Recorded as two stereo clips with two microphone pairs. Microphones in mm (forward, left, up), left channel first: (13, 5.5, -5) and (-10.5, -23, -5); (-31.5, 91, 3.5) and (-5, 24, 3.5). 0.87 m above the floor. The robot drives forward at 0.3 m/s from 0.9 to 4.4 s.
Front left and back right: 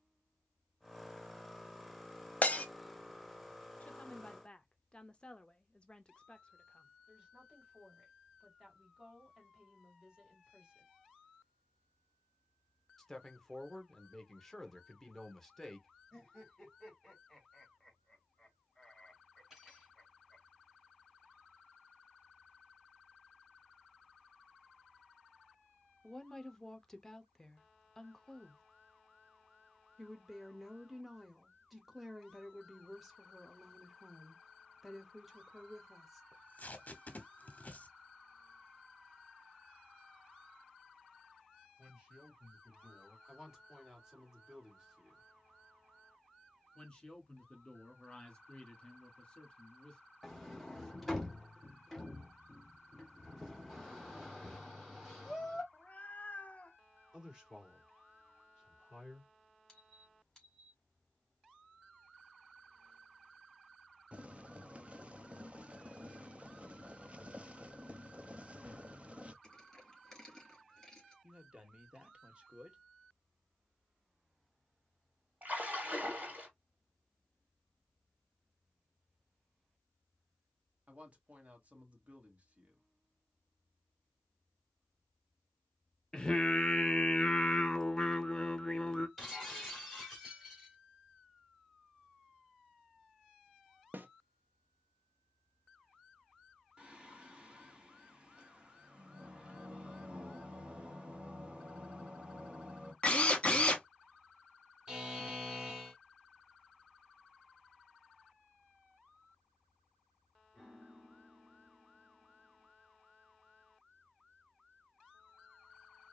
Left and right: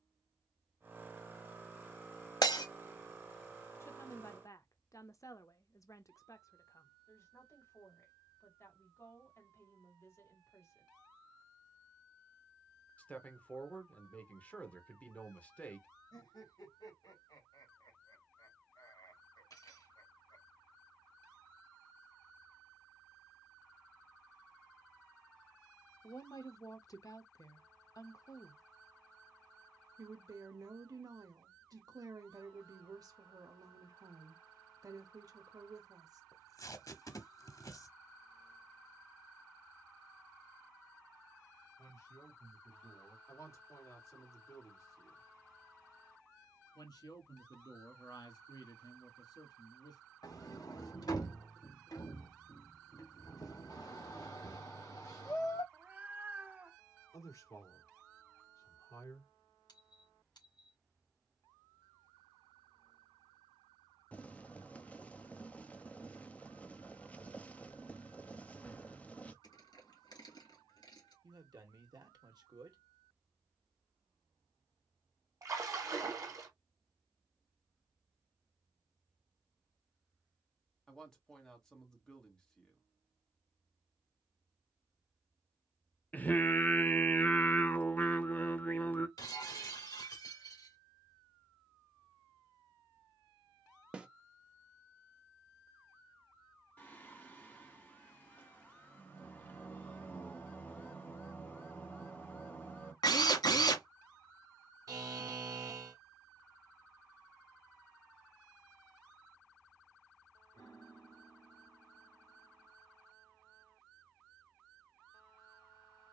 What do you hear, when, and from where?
2.4 s breaking glass: 90° left, 0.8 m; by 2.7 s 100° left, 0.8 m
3.8 s a woman speaking: 75° left, 0.5 m; by 6.9 s 105° left, 0.5 m
7.1 s a woman speaking: 160° left, 2.5 m
13.0 s a man speaking: 125° left, 0.9 m
16.1 s laughter: 130° left, 2.5 m
19.5 s cutlery clinking: 150° left, 2 m
26.0 s a woman speaking: 130° left, 0.9 m
30.0 s a woman speaking: 45° right, 1.0 m
36.3 s tape being pulled: 90° left, 0.8 m
41.8 s a man speaking: 165° left, 2.5 m
43.3 s a man speaking: 145° left, 2.5 m
46.8 s a man speaking: 115° left, 2 m
50.2 s a sliding door: 135° left, 1.3 m
53.7 s a shout: 155° left, 2.5 m
55.7 s a cat meowing: 5° left, 0.6 m
57.1 s a man speaking: 155° left, 3 m
59.7 s a squeak: 125° left, 2.5 m
64.1 s boiling: 175° left, 0.6 m
69.4 s crushing: 125° left, 2.5 m
71.2 s a man speaking: 70° right, 1.1 m
75.4 s a splash: 100° right, 1.7 m
80.9 s a man speaking: 175° right, 1.4 m
86.1 s singing: 100° left, 0.7 m
89.2 s breaking glass: 140° left, 3 m
93.9 s a snare drum: 150° right, 0.6 m
96.8 s singing: 170° left, 1.3 m
103.0 s a drill: 110° left, 1.4 m
104.9 s a buzzer: 65° right, 1.2 m
110.5 s a piano: 145° left, 3 m